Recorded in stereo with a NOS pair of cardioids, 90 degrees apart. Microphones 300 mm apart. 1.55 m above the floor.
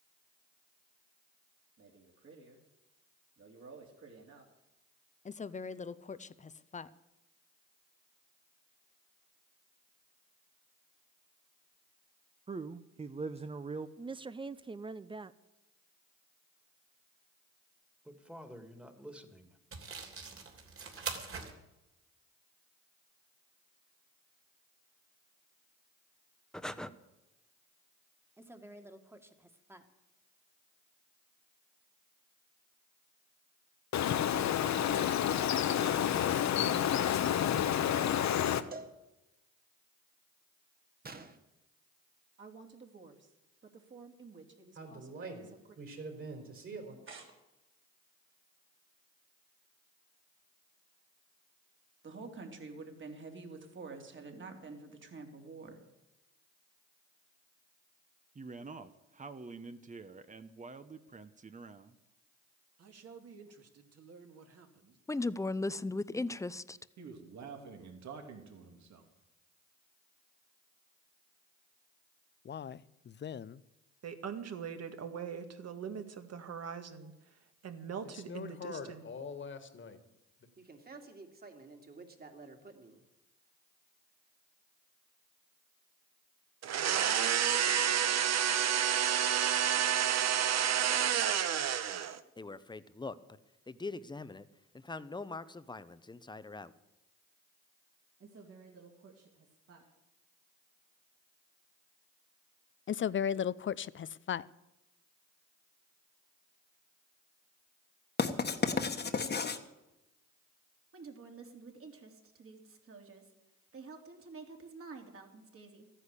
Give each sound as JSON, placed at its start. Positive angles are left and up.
{"t": 1.8, "sound": "a man speaking", "azimuth_deg": -45, "distance_m": 3.0}
{"t": 5.2, "sound": "a woman speaking", "azimuth_deg": 25, "distance_m": 0.7}
{"t": 12.5, "sound": "a man speaking", "azimuth_deg": -20, "distance_m": 0.8}
{"t": 14.0, "sound": "a woman speaking", "azimuth_deg": -15, "distance_m": 0.6}
{"t": 18.1, "sound": "a man speaking", "azimuth_deg": -5, "distance_m": 2.0}
{"t": 19.7, "sound": "sawing", "azimuth_deg": -45, "distance_m": 3.0}
{"t": 26.5, "sound": "breathing", "azimuth_deg": 0, "distance_m": 0.8}
{"t": 28.4, "sound": "a woman speaking", "azimuth_deg": -10, "distance_m": 1.9}
{"t": 33.9, "sound": "a bird", "azimuth_deg": 65, "distance_m": 1.1}
{"t": 38.7, "sound": "a cowbell", "azimuth_deg": -30, "distance_m": 1.6}
{"t": 41.0, "sound": "a gunshot", "azimuth_deg": -30, "distance_m": 1.5}
{"t": 42.4, "sound": "a woman speaking", "azimuth_deg": -40, "distance_m": 2.5}
{"t": 44.8, "sound": "a man speaking", "azimuth_deg": -45, "distance_m": 4.5}
{"t": 47.1, "sound": "tearing paper", "azimuth_deg": -45, "distance_m": 3.0}
{"t": 52.0, "sound": "a woman speaking", "azimuth_deg": -40, "distance_m": 3.0}
{"t": 58.4, "sound": "a man speaking", "azimuth_deg": -25, "distance_m": 0.9}
{"t": 62.8, "sound": "a man speaking", "azimuth_deg": -55, "distance_m": 2.5}
{"t": 65.1, "sound": "a woman speaking", "azimuth_deg": 10, "distance_m": 0.6}
{"t": 67.0, "sound": "a man speaking", "azimuth_deg": -65, "distance_m": 3.0}
{"t": 72.5, "sound": "a man speaking", "azimuth_deg": 35, "distance_m": 0.6}
{"t": 74.0, "sound": "a woman speaking", "azimuth_deg": -55, "distance_m": 1.9}
{"t": 78.0, "sound": "a man speaking", "azimuth_deg": 40, "distance_m": 1.9}
{"t": 80.6, "sound": "a man speaking", "azimuth_deg": -30, "distance_m": 2.5}
{"t": 86.6, "sound": "a blender", "azimuth_deg": -60, "distance_m": 1.0}
{"t": 92.4, "sound": "a man speaking", "azimuth_deg": 15, "distance_m": 0.8}
{"t": 98.2, "sound": "a woman speaking", "azimuth_deg": -50, "distance_m": 3.0}
{"t": 102.9, "sound": "a woman speaking", "azimuth_deg": 40, "distance_m": 0.6}
{"t": 108.2, "sound": "writing", "azimuth_deg": 35, "distance_m": 1.5}
{"t": 110.9, "sound": "a woman speaking", "azimuth_deg": -45, "distance_m": 3.0}